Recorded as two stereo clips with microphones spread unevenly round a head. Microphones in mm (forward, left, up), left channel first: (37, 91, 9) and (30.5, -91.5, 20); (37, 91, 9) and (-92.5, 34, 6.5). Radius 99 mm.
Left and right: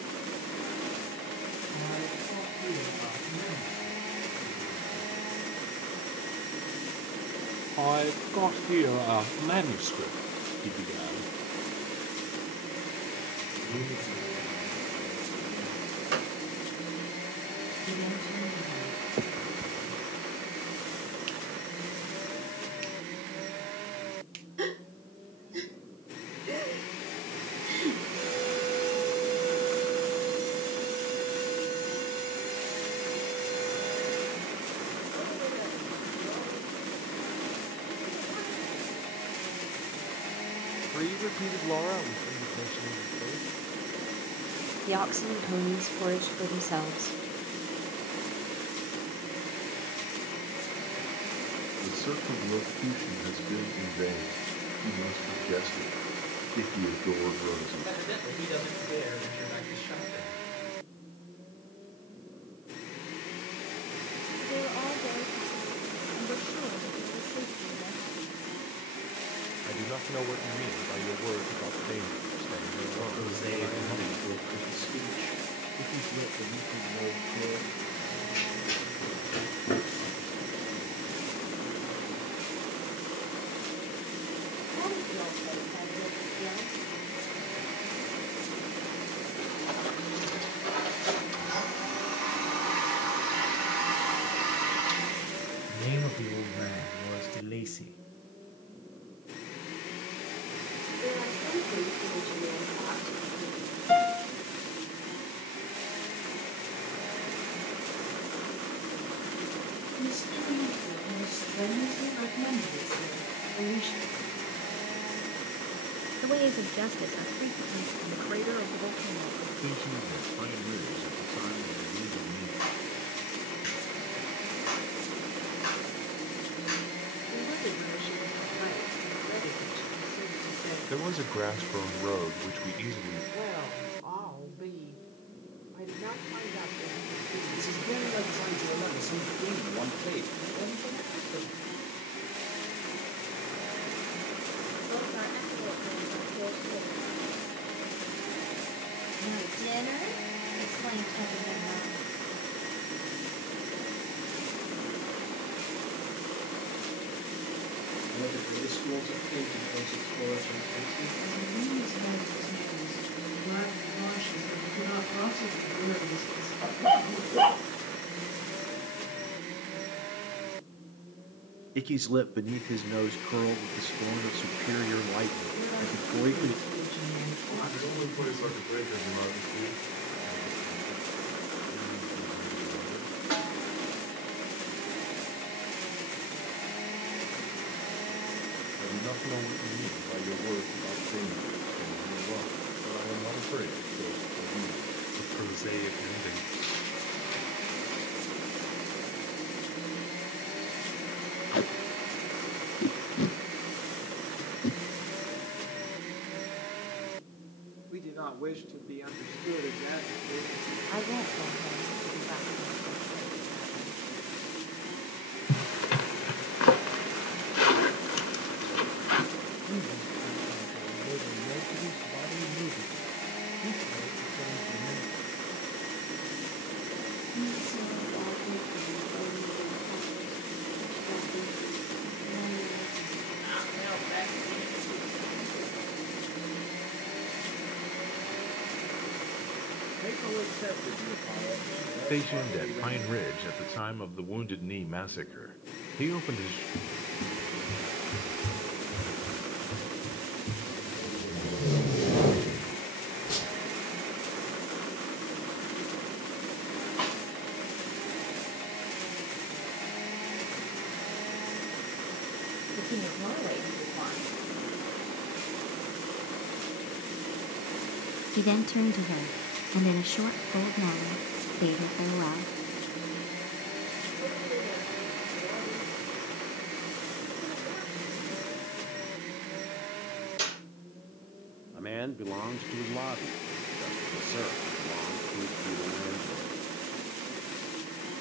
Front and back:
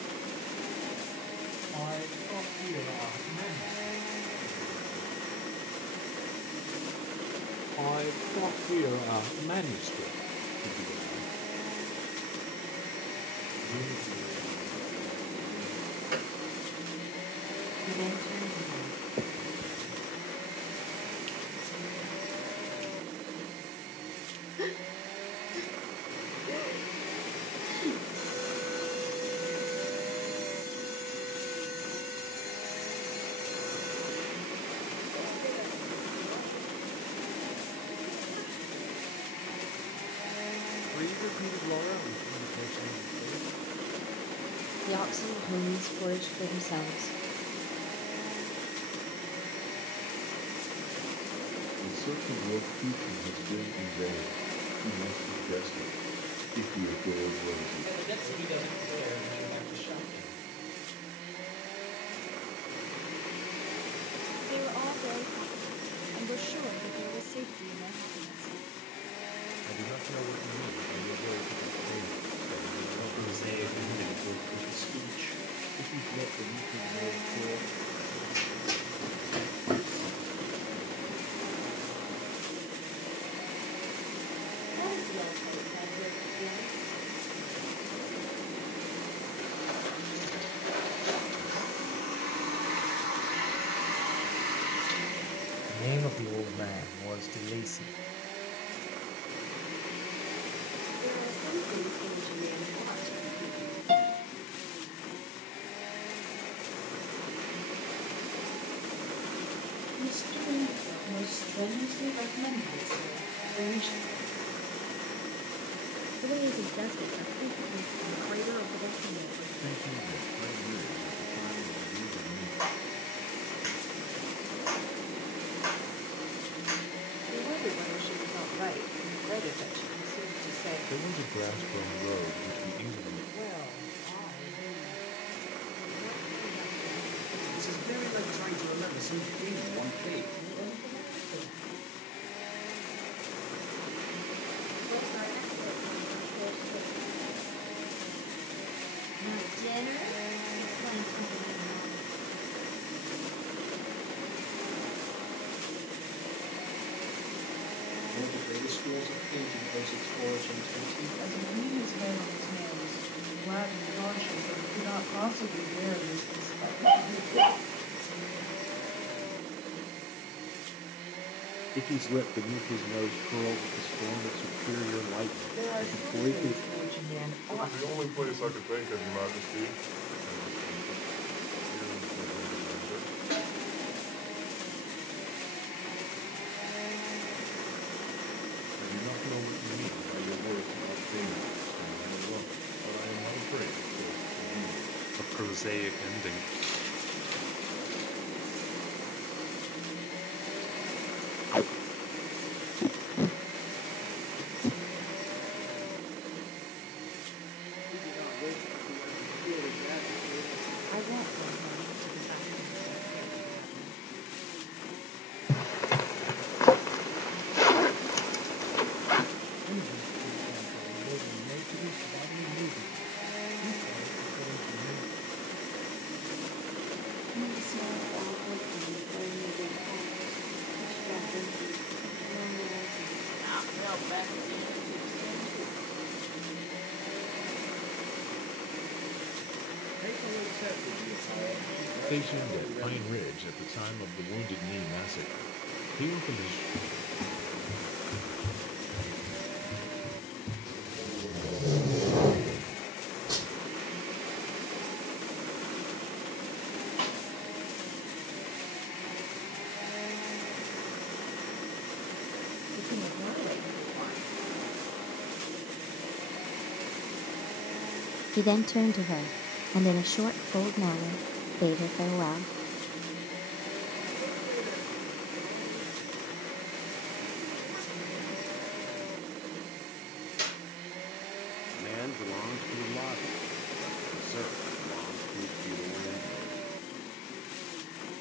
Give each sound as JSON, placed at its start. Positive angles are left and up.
{"t": 1.7, "sound": "a man speaking", "azimuth_deg": 130, "distance_m": 7.5}
{"t": 7.8, "sound": "a man speaking", "azimuth_deg": -40, "distance_m": 0.8}
{"t": 13.5, "sound": "a man speaking", "azimuth_deg": -140, "distance_m": 2.5}
{"t": 16.1, "sound": "a gunshot", "azimuth_deg": -120, "distance_m": 0.7}
{"t": 17.9, "sound": "a woman speaking", "azimuth_deg": 125, "distance_m": 8.0}
{"t": 19.2, "sound": "a finger snap", "azimuth_deg": -110, "distance_m": 0.6}
{"t": 24.6, "sound": "a gasp", "azimuth_deg": -95, "distance_m": 1.7}
{"t": 28.1, "sound": "an alarm", "azimuth_deg": -165, "distance_m": 3.5}
{"t": 35.1, "sound": "a woman speaking", "azimuth_deg": -170, "distance_m": 6.0}
{"t": 40.9, "sound": "a man speaking", "azimuth_deg": 5, "distance_m": 0.6}
{"t": 44.9, "sound": "a woman speaking", "azimuth_deg": -25, "distance_m": 0.9}
{"t": 51.8, "sound": "a man speaking", "azimuth_deg": -105, "distance_m": 2.0}
{"t": 57.9, "sound": "a man speaking", "azimuth_deg": 170, "distance_m": 8.5}
{"t": 64.4, "sound": "a woman speaking", "azimuth_deg": 160, "distance_m": 1.4}
{"t": 69.6, "sound": "a man speaking", "azimuth_deg": 0, "distance_m": 0.6}
{"t": 73.0, "sound": "a man speaking", "azimuth_deg": -175, "distance_m": 4.0}
{"t": 75.8, "sound": "a man speaking", "azimuth_deg": -105, "distance_m": 1.5}
{"t": 78.0, "sound": "running footsteps", "azimuth_deg": 135, "distance_m": 5.0}
{"t": 84.8, "sound": "a woman speaking", "azimuth_deg": -170, "distance_m": 4.5}
{"t": 89.4, "sound": "running footsteps", "azimuth_deg": -145, "distance_m": 6.0}
{"t": 91.3, "sound": "a blender", "azimuth_deg": -115, "distance_m": 4.5}
{"t": 95.7, "sound": "a man speaking", "azimuth_deg": 85, "distance_m": 1.2}
{"t": 101.0, "sound": "a woman speaking", "azimuth_deg": -175, "distance_m": 6.0}
{"t": 103.9, "sound": "a piano", "azimuth_deg": 170, "distance_m": 1.8}
{"t": 110.0, "sound": "a woman speaking", "azimuth_deg": 150, "distance_m": 7.5}
{"t": 112.9, "sound": "a gunshot", "azimuth_deg": 160, "distance_m": 7.5}
{"t": 116.2, "sound": "a woman speaking", "azimuth_deg": -110, "distance_m": 0.6}
{"t": 118.0, "sound": "a woman speaking", "azimuth_deg": -130, "distance_m": 0.6}
{"t": 119.6, "sound": "a man speaking", "azimuth_deg": -30, "distance_m": 1.5}
{"t": 122.6, "sound": "a clap", "azimuth_deg": 135, "distance_m": 9.5}
{"t": 127.3, "sound": "a woman speaking", "azimuth_deg": 130, "distance_m": 2.5}
{"t": 130.9, "sound": "a man speaking", "azimuth_deg": -10, "distance_m": 0.8}
{"t": 133.3, "sound": "a woman speaking", "azimuth_deg": -45, "distance_m": 1.3}
{"t": 137.6, "sound": "a man speaking", "azimuth_deg": -155, "distance_m": 3.0}
{"t": 140.4, "sound": "a man speaking", "azimuth_deg": -175, "distance_m": 5.5}
{"t": 144.9, "sound": "a woman speaking", "azimuth_deg": -140, "distance_m": 5.5}
{"t": 149.2, "sound": "a woman speaking", "azimuth_deg": -140, "distance_m": 3.5}
{"t": 158.1, "sound": "a man speaking", "azimuth_deg": 160, "distance_m": 5.5}
{"t": 161.2, "sound": "a woman speaking", "azimuth_deg": 130, "distance_m": 5.5}
{"t": 166.6, "sound": "a dog barking", "azimuth_deg": -170, "distance_m": 2.0}
{"t": 171.8, "sound": "a man speaking", "azimuth_deg": -70, "distance_m": 0.9}
{"t": 175.5, "sound": "a woman speaking", "azimuth_deg": 130, "distance_m": 7.5}
{"t": 177.5, "sound": "a man speaking", "azimuth_deg": 125, "distance_m": 3.0}
{"t": 183.3, "sound": "a snare drum", "azimuth_deg": -125, "distance_m": 7.0}
{"t": 188.8, "sound": "a man speaking", "azimuth_deg": -170, "distance_m": 1.3}
{"t": 195.2, "sound": "a man speaking", "azimuth_deg": 110, "distance_m": 0.8}
{"t": 196.5, "sound": "a dropped coin", "azimuth_deg": 160, "distance_m": 5.5}
{"t": 201.5, "sound": "tape being pulled", "azimuth_deg": 95, "distance_m": 0.6}
{"t": 207.9, "sound": "a man speaking", "azimuth_deg": -105, "distance_m": 3.0}
{"t": 210.9, "sound": "a woman speaking", "azimuth_deg": -175, "distance_m": 1.0}
{"t": 215.5, "sound": "a zipper", "azimuth_deg": 90, "distance_m": 1.0}
{"t": 219.7, "sound": "a man speaking", "azimuth_deg": -170, "distance_m": 1.0}
{"t": 227.3, "sound": "a woman speaking", "azimuth_deg": 145, "distance_m": 4.5}
{"t": 233.4, "sound": "a woman speaking", "azimuth_deg": 140, "distance_m": 4.0}
{"t": 240.0, "sound": "a man speaking", "azimuth_deg": -170, "distance_m": 1.7}
{"t": 242.1, "sound": "a man speaking", "azimuth_deg": 5, "distance_m": 0.8}
{"t": 246.8, "sound": "a cupboard door", "azimuth_deg": 110, "distance_m": 2.5}
{"t": 250.7, "sound": "tape being pulled", "azimuth_deg": 140, "distance_m": 7.0}
{"t": 257.0, "sound": "a snare drum", "azimuth_deg": 170, "distance_m": 8.5}
{"t": 262.8, "sound": "a woman speaking", "azimuth_deg": -155, "distance_m": 2.5}
{"t": 268.4, "sound": "a woman speaking", "azimuth_deg": 90, "distance_m": 0.5}
{"t": 274.2, "sound": "a woman speaking", "azimuth_deg": -160, "distance_m": 2.0}
{"t": 280.4, "sound": "a clap", "azimuth_deg": -160, "distance_m": 5.0}
{"t": 281.7, "sound": "a man speaking", "azimuth_deg": -35, "distance_m": 0.7}